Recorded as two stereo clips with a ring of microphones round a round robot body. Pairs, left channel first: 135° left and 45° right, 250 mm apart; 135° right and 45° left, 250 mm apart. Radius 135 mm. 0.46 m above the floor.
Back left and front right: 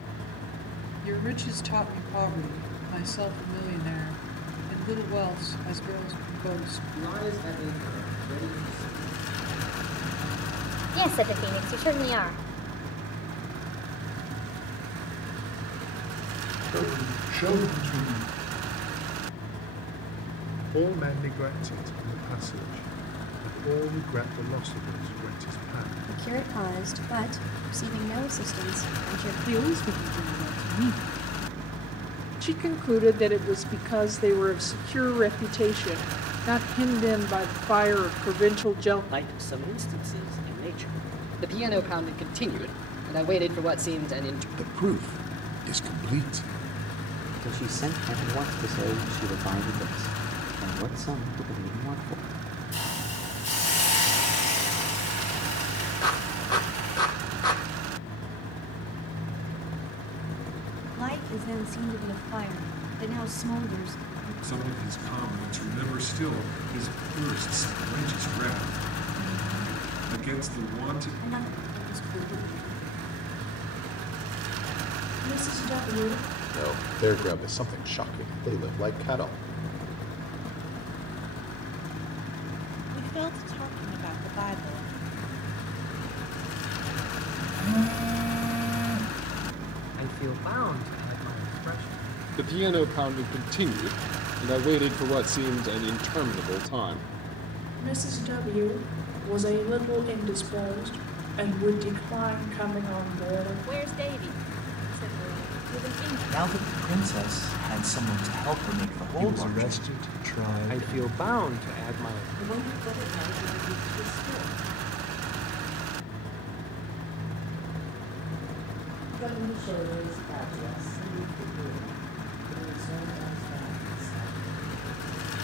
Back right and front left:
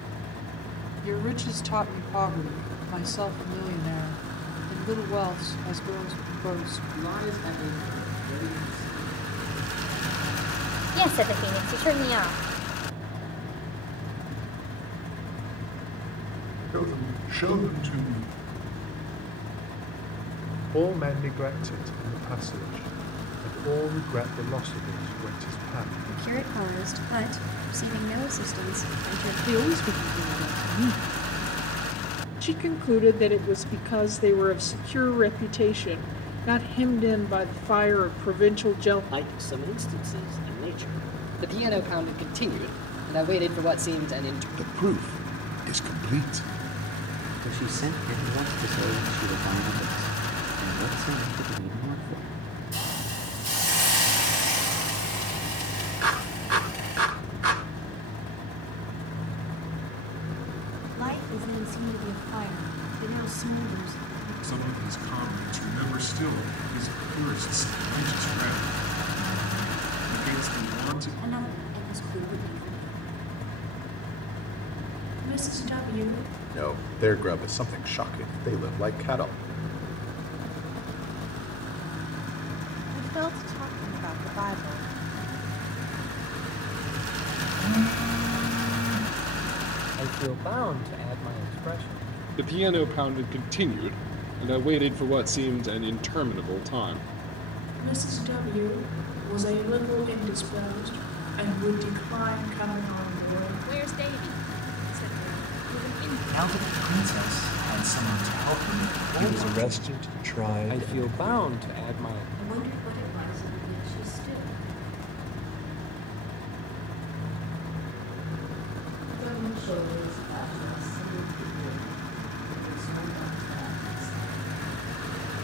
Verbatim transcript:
Your riches taught me poverty, myself a millionaire, and little wealth as girls boast. Lies at a time, ready to see. Yes, said the Phoenix, you certainly are. Show them, show them to me. All men neglect it in the passage, and all regret the loss of it when it is packed. The curate paused, but, receiving no assistance, entered. They always would be doing that to me. She concluded that it was because they were of secure reputation, not hemmed in by the fire of provincial jealousy. Like some instances in nature. The piano pounding continued, and I waited for what seemed an int- The proof is complete. But she sent and wants to say she would find the books. And what song did it even work for? Life is then seen to be a fire that now smolders. Some of his comrades remember still his bursts of righteous wrath against the wanted. Another it was cool. Missus W. No, their grub is something shocking. They live like cattle. We fell to talking about the Bible. I feel bound to add my expression. The piano pounding continued, and I waited for what seemed an interminable time. Missus W. was a little indisposed, and would decline coming on board. Where's Davy? Said Mary, with an ink. Now that the princess had someone to help her make the whole was arrested, tried. I feel bound to add my... I wondered whether it was a still. Then the shoulders address and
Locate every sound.
1.0 s a woman speaking: 160° left, 1.3 m
6.9 s a man speaking: 65° left, 6.5 m
10.9 s a woman speaking: straight behind, 1.2 m
16.7 s a man speaking: 10° left, 3 m
20.7 s a man speaking: 140° left, 1.0 m
26.1 s a woman speaking: 70° left, 1.5 m
29.5 s a woman speaking: 130° left, 0.8 m
32.4 s a woman speaking: 135° right, 0.7 m
39.1 s a man speaking: 20° right, 1.6 m
41.4 s a man speaking: 35° left, 1.4 m
44.5 s a man speaking: 5° left, 0.9 m
47.4 s a man speaking: 25° left, 1.2 m
52.7 s a hiss: 70° left, 7.5 m
56.0 s a clap: 60° left, 2 m
61.0 s a woman speaking: 45° left, 3 m
64.4 s a man speaking: 15° left, 5 m
71.2 s a woman speaking: 80° left, 5 m
75.2 s a woman speaking: 25° left, 6.5 m
76.5 s a man speaking: 165° left, 1.2 m
82.9 s a woman speaking: 105° left, 0.7 m
87.5 s a phone buzzing: 35° left, 4 m
90.0 s a man speaking: 120° left, 1.7 m
92.4 s a man speaking: 10° left, 0.8 m
97.8 s a woman speaking: 25° left, 6.5 m
103.7 s a woman speaking: 125° right, 0.9 m
106.3 s a man speaking: 45° left, 2.5 m
109.2 s a man speaking: 135° left, 2 m
110.7 s a man speaking: 150° right, 0.9 m
112.4 s a woman speaking: 35° left, 9.5 m
119.2 s a woman speaking: 50° left, 10 m